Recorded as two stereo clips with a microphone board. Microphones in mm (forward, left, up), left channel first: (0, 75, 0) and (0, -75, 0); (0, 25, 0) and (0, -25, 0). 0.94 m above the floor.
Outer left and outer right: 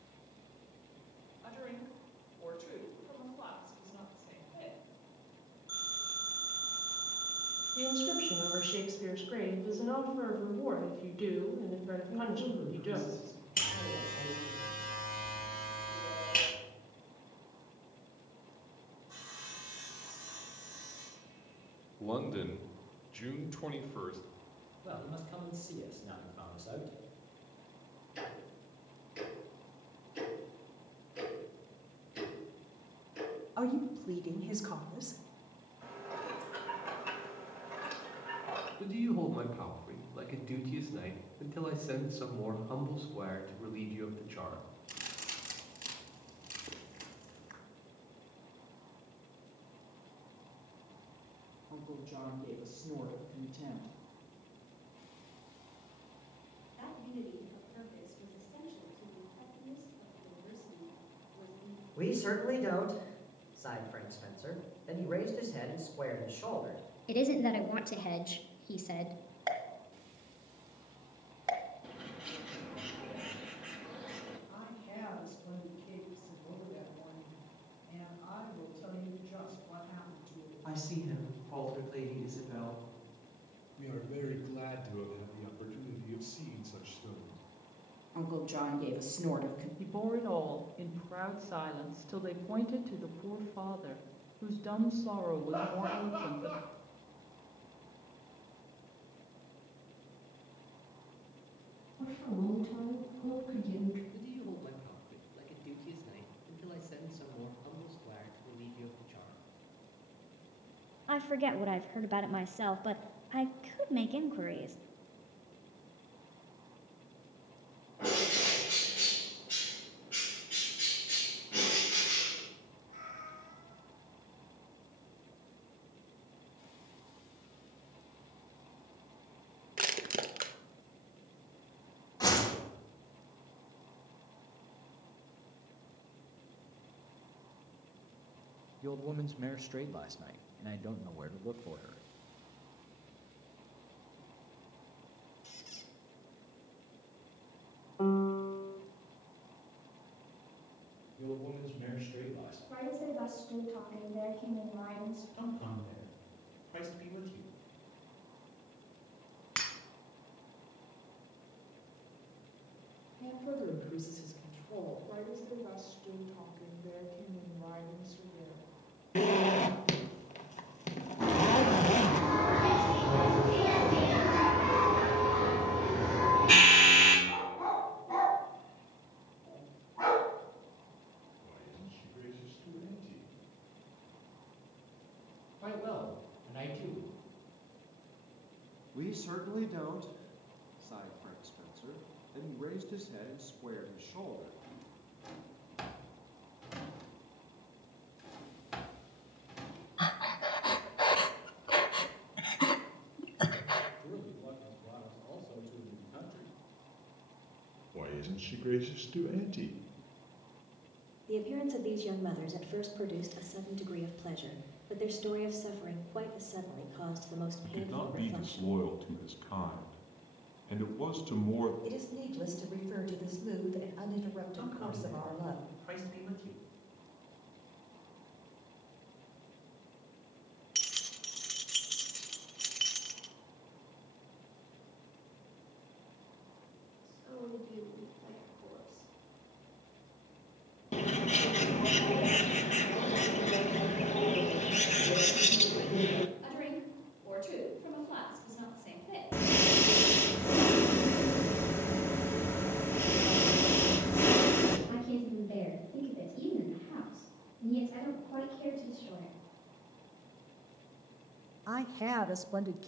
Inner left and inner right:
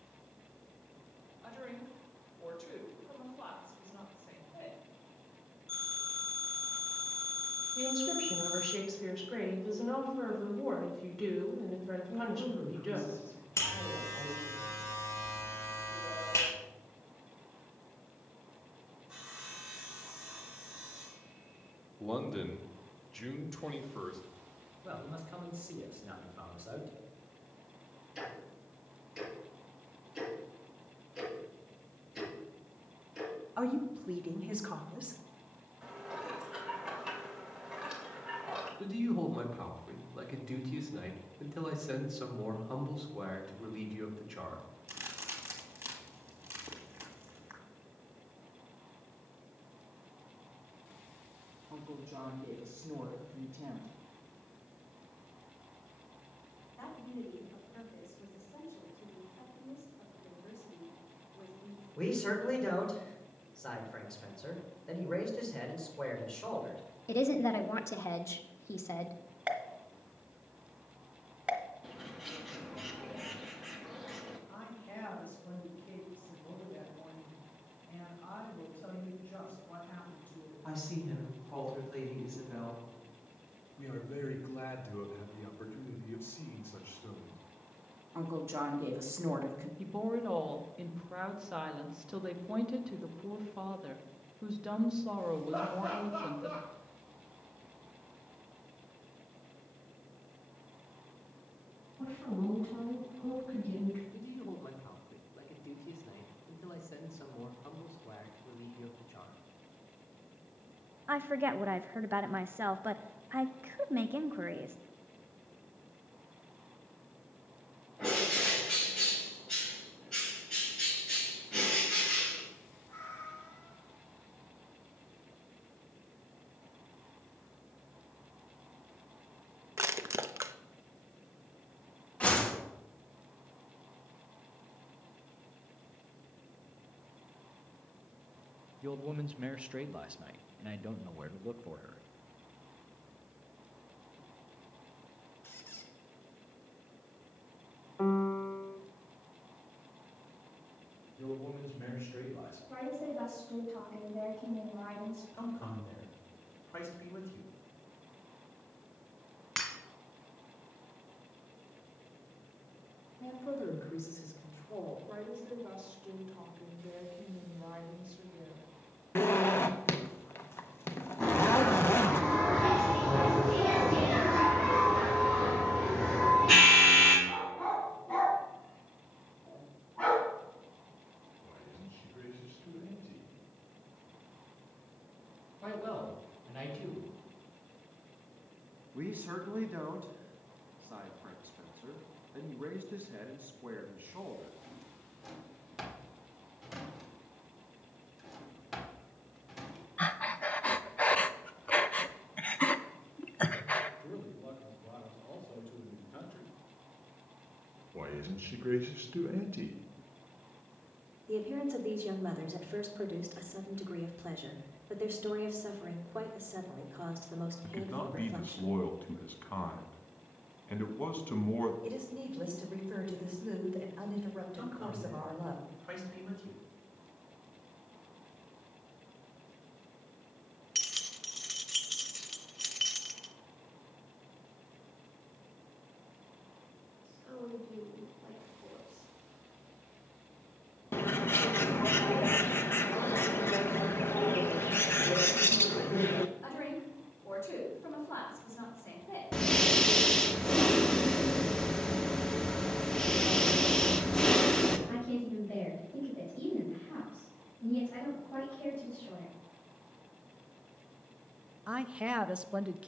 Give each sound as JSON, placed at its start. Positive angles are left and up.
{"t": 1.4, "sound": "a woman speaking", "side_deg": -15, "distance_m": 4.0}
{"t": 5.7, "sound": "a phone ringing", "side_deg": 5, "distance_m": 6.0}
{"t": 7.8, "sound": "a woman speaking", "side_deg": 0, "distance_m": 4.0}
{"t": 12.1, "sound": "a woman speaking", "side_deg": 50, "distance_m": 5.0}
{"t": 13.6, "sound": "a buzzer", "side_deg": 75, "distance_m": 4.0}
{"t": 19.1, "sound": "sawing", "side_deg": -20, "distance_m": 6.0}
{"t": 22.0, "sound": "a man speaking", "side_deg": 5, "distance_m": 1.4}
{"t": 24.8, "sound": "a man speaking", "side_deg": -40, "distance_m": 3.0}
{"t": 28.1, "sound": "ticking", "side_deg": -5, "distance_m": 6.0}
{"t": 33.6, "sound": "a woman speaking", "side_deg": -25, "distance_m": 1.6}
{"t": 35.8, "sound": "dishes clattering", "side_deg": -15, "distance_m": 2.5}
{"t": 38.8, "sound": "a man speaking", "side_deg": -10, "distance_m": 2.5}
{"t": 44.9, "sound": "a crack", "side_deg": -65, "distance_m": 1.9}
{"t": 51.7, "sound": "a woman speaking", "side_deg": -55, "distance_m": 1.6}
{"t": 56.8, "sound": "a woman speaking", "side_deg": 60, "distance_m": 3.5}
{"t": 62.0, "sound": "a man speaking", "side_deg": 15, "distance_m": 2.5}
{"t": 67.1, "sound": "a woman speaking", "side_deg": 70, "distance_m": 1.0}
{"t": 69.5, "sound": "a pop", "side_deg": -30, "distance_m": 1.2}
{"t": 71.8, "sound": "a bird", "side_deg": -5, "distance_m": 1.4}
{"t": 74.5, "sound": "a woman speaking", "side_deg": 35, "distance_m": 5.0}
{"t": 80.6, "sound": "a woman speaking", "side_deg": 0, "distance_m": 6.0}
{"t": 83.8, "sound": "a man speaking", "side_deg": 60, "distance_m": 1.6}
{"t": 88.2, "sound": "a woman speaking", "side_deg": -65, "distance_m": 1.6}
{"t": 89.8, "sound": "a woman speaking", "side_deg": -15, "distance_m": 1.2}
{"t": 95.5, "sound": "laughter", "side_deg": -10, "distance_m": 2.5}
{"t": 102.0, "sound": "a woman speaking", "side_deg": 20, "distance_m": 6.0}
{"t": 104.1, "sound": "a man speaking", "side_deg": 80, "distance_m": 1.8}
{"t": 111.1, "sound": "a woman speaking", "side_deg": -50, "distance_m": 0.6}
{"t": 118.0, "sound": "a bird", "side_deg": 10, "distance_m": 6.0}
{"t": 122.9, "sound": "a cat meowing", "side_deg": 60, "distance_m": 2.0}
{"t": 129.8, "sound": "crushing", "side_deg": -70, "distance_m": 0.5}
{"t": 132.2, "sound": "a whoosh", "side_deg": 25, "distance_m": 1.4}
{"t": 138.8, "sound": "a man speaking", "side_deg": -25, "distance_m": 0.5}
{"t": 145.4, "sound": "a squeak", "side_deg": 50, "distance_m": 0.9}
{"t": 148.0, "sound": "a piano", "side_deg": 40, "distance_m": 0.7}
{"t": 151.2, "sound": "a man speaking", "side_deg": 50, "distance_m": 4.0}
{"t": 152.7, "sound": "a woman speaking", "side_deg": 0, "distance_m": 5.5}
{"t": 155.3, "sound": "a man speaking", "side_deg": 60, "distance_m": 3.5}
{"t": 159.6, "sound": "breaking glass", "side_deg": 5, "distance_m": 2.0}
{"t": 163.2, "sound": "a woman speaking", "side_deg": 65, "distance_m": 2.5}
{"t": 165.1, "sound": "a woman speaking", "side_deg": -30, "distance_m": 2.5}
{"t": 169.2, "sound": "a zipper", "side_deg": 55, "distance_m": 0.7}
{"t": 171.2, "sound": "a bell", "side_deg": 5, "distance_m": 6.0}
{"t": 177.2, "sound": "a dog barking", "side_deg": 20, "distance_m": 3.0}
{"t": 181.4, "sound": "a man speaking", "side_deg": 45, "distance_m": 5.0}
{"t": 185.6, "sound": "a man speaking", "side_deg": 15, "distance_m": 6.0}
{"t": 188.9, "sound": "a man speaking", "side_deg": -40, "distance_m": 1.4}
{"t": 194.6, "sound": "a drawer", "side_deg": 0, "distance_m": 1.8}
{"t": 200.0, "sound": "breathing", "side_deg": 30, "distance_m": 0.5}
{"t": 204.0, "sound": "a man speaking", "side_deg": 30, "distance_m": 2.5}
{"t": 207.9, "sound": "a man speaking", "side_deg": -50, "distance_m": 1.2}
{"t": 211.3, "sound": "a woman speaking", "side_deg": -50, "distance_m": 2.0}
{"t": 217.6, "sound": "a man speaking", "side_deg": 40, "distance_m": 1.4}
{"t": 221.8, "sound": "a woman speaking", "side_deg": -30, "distance_m": 3.5}
{"t": 224.6, "sound": "a man speaking", "side_deg": -10, "distance_m": 4.0}
{"t": 230.8, "sound": "keys jangling", "side_deg": 0, "distance_m": 0.8}
{"t": 237.0, "sound": "a woman speaking", "side_deg": -25, "distance_m": 2.5}
{"t": 240.9, "sound": "a bird", "side_deg": 50, "distance_m": 0.6}
{"t": 246.4, "sound": "a woman speaking", "side_deg": 60, "distance_m": 3.0}
{"t": 249.3, "sound": "breathing", "side_deg": 15, "distance_m": 0.8}
{"t": 254.9, "sound": "a woman speaking", "side_deg": 35, "distance_m": 5.5}
{"t": 261.7, "sound": "a woman speaking", "side_deg": -20, "distance_m": 0.5}